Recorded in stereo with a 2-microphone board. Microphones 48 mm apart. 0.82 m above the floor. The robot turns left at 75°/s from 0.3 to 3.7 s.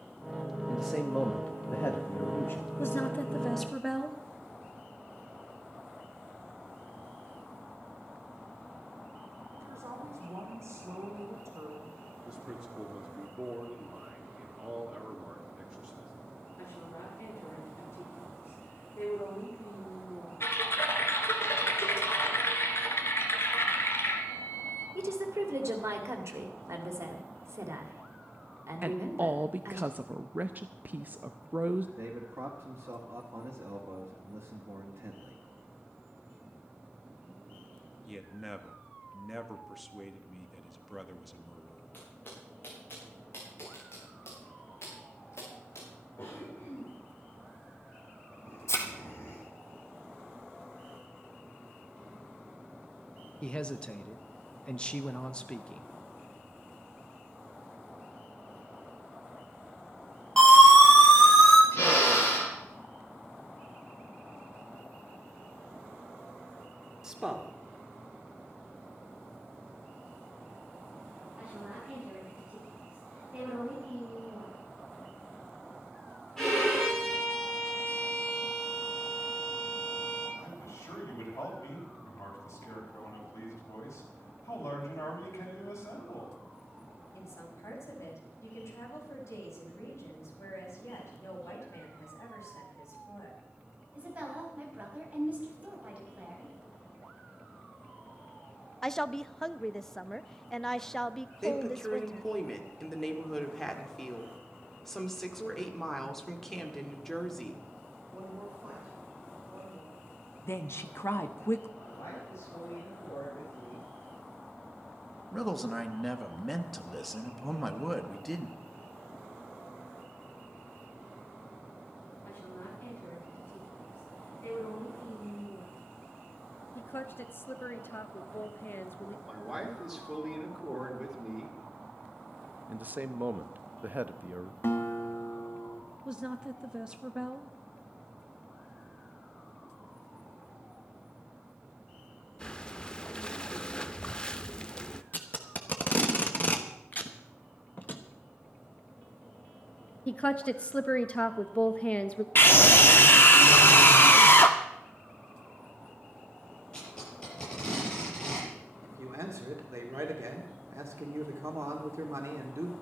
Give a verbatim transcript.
In the same moment, the head of your illusion. Was not that the Vesper bell? There's always one slowly return. This principle must be borne in mind in all our art exercises. I shall not enter into empty thoughts. They will only be more. It is the privilege of my country, mademoiselle, said I. And, and remember, all because of a wretched piece of rose. David propped himself up on his elbows and listened more intently. He had never, never persuaded me that his brother was a murderer. He hesitated, and she went on speaking. Spa. I shall not enter into particulars. They will only be more. I was sure you would help me, remarked the Scarecrow in a pleased voice. How large an army can you assemble? In some parts of it, you can travel for days in regions where as yet no white man has ever set his foot. Isabella, my brother, and Mister Thorpe, I declare. I shall be hungry this summer, and I shall be cold this winter. They put your employment in the neighborhood of Haddonfield, some six or eight miles from Camden, New Jersey. One more fight. One more. Then she cried quickly. Ruggles and I never meant to listen. Upon my word, we didn't. I shall not enter into particulars. They will only be more. He clutched its slippery top with both hands. When My wife is fully in accord with me. In the same moment, the head of the earth. Was not that the Vesper bell? He clutched its slippery top with both hands. With You answered, lay right again, asking you to come on with your money and do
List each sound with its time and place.
0.7 s a man speaking: 150° right, 0.9 m; by 2.7 s 60° left, 0.9 m
2.8 s a woman speaking: 70° left, 1.8 m; by 4.2 s straight ahead, 1.8 m
9.5 s a woman speaking: 75° right (ahead or behind), 2 m
12.2 s a man speaking: 10° right (ahead or behind), 1.5 m
16.6 s a woman speaking: 55° left (ahead or behind), 10 m
20.4 s typing on a keyboard: 55° left (ahead or behind), 2 m
24.9 s a woman speaking: 70° right (ahead or behind), 2 m
28.8 s a woman speaking: 40° right (ahead or behind), 0.5 m
32.0 s a man speaking: 55° right (ahead or behind), 1.7 m
38.1 s a man speaking: centre (ahead or behind), 1.4 m
41.9 s footsteps: 40° left (ahead or behind), 7 m; by 45.9 s 65° left (ahead or behind), 7.5 m
46.2 s a cough: 50° left (ahead or behind), 3.5 m
48.7 s a thud: 65° left (ahead or behind), 2.0 m
53.4 s a man speaking: 20° left (ahead or behind), 0.7 m
60.4 s a siren: 15° left (ahead or behind), 6.5 m; by 61.6 s 5° left (ahead or behind), 5.5 m
61.7 s a drill: 50° left (ahead or behind), 7 m
67.0 s a man speaking: 10° right (ahead or behind), 1.9 m
71.4 s a woman speaking: 20° right (ahead or behind), 6 m
76.4 s a violin: 5° left (ahead or behind), 6.5 m
80.4 s a man speaking: 80° left, 4.5 m
87.1 s a woman speaking: 65° left (ahead or behind), 6.5 m
94.0 s a woman speaking: 30° right (ahead or behind), 4.5 m
98.8 s a woman speaking: 10° left (ahead or behind), 0.6 m
101.4 s a woman speaking: 5° left (ahead or behind), 1.9 m
108.1 s a woman speaking: 25° right (ahead or behind), 4 m
110.5 s a woman speaking: 55° left (ahead or behind), 1.0 m
111.8 s a man speaking: 70° left (ahead or behind), 6 m
115.3 s a man speaking: centre (ahead or behind), 1.3 m
122.2 s a woman speaking: 35° left (ahead or behind), 8 m
126.8 s a woman speaking: 45° left (ahead or behind), 1.0 m
129.3 s a man speaking: centre (ahead or behind), 2.5 m
132.7 s a man speaking: 40° right (ahead or behind), 0.6 m
134.6 s a guitar: 50° left (ahead or behind), 1.0 m
136.1 s a woman speaking: 20° right (ahead or behind), 0.9 m
142.4 s breathing: 20° left (ahead or behind), 0.6 m
145.1 s tape being pulled: 35° left (ahead or behind), 1.2 m
150.1 s a woman speaking: 30° left (ahead or behind), 0.7 m
152.3 s a scream: 45° left (ahead or behind), 1.5 m
156.7 s tape being pulled: 15° left (ahead or behind), 7.5 m
158.8 s a man speaking: 75° right (ahead or behind), 1.9 m